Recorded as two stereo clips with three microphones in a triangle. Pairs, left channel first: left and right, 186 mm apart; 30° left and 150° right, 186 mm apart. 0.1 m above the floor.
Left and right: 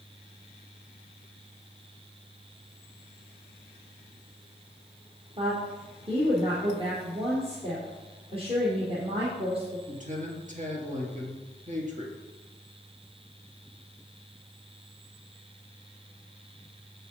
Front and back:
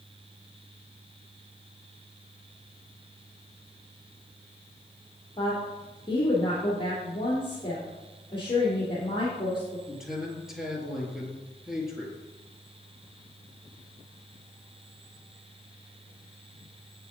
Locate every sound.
5.4 s a woman speaking: 35° right, 2.5 m
9.9 s a man speaking: 65° right, 2.5 m